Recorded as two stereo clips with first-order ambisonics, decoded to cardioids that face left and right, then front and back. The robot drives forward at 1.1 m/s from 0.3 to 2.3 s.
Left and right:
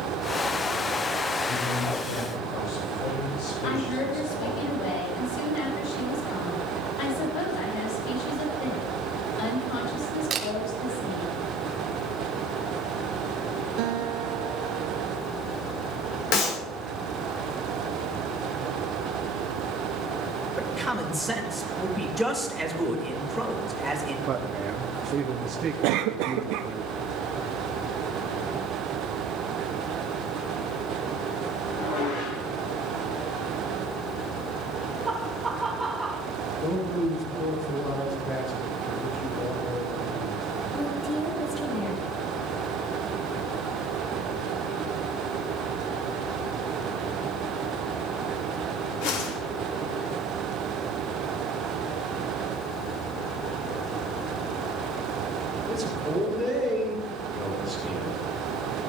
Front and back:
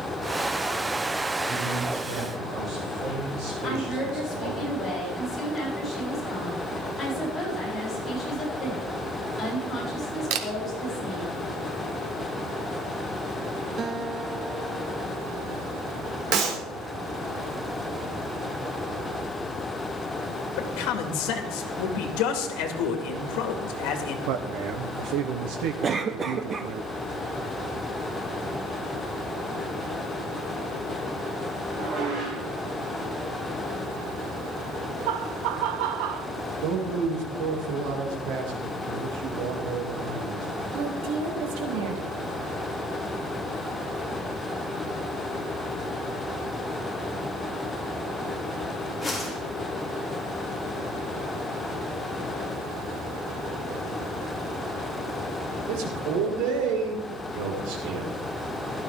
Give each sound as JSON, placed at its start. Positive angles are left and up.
{"t": 1.5, "sound": "a man speaking", "azimuth_deg": 110, "distance_m": 7.5}
{"t": 3.6, "sound": "a woman speaking", "azimuth_deg": 80, "distance_m": 7.5}
{"t": 10.3, "sound": "a camera shutter", "azimuth_deg": -155, "distance_m": 1.7}
{"t": 13.8, "sound": "a guitar", "azimuth_deg": -115, "distance_m": 1.0}
{"t": 16.3, "sound": "a clap", "azimuth_deg": 135, "distance_m": 3.5}
{"t": 20.6, "sound": "a man speaking", "azimuth_deg": 0, "distance_m": 2.0}
{"t": 24.3, "sound": "a man speaking", "azimuth_deg": -145, "distance_m": 1.0}
{"t": 25.8, "sound": "a cough", "azimuth_deg": -110, "distance_m": 0.6}
{"t": 31.7, "sound": "dishes clattering", "azimuth_deg": 115, "distance_m": 6.5}
{"t": 35.1, "sound": "laughter", "azimuth_deg": -170, "distance_m": 1.7}
{"t": 36.6, "sound": "a man speaking", "azimuth_deg": 155, "distance_m": 3.0}
{"t": 40.7, "sound": "a woman speaking", "azimuth_deg": 165, "distance_m": 3.5}
{"t": 49.0, "sound": "a whoosh", "azimuth_deg": 80, "distance_m": 2.5}
{"t": 55.7, "sound": "a man speaking", "azimuth_deg": 175, "distance_m": 5.5}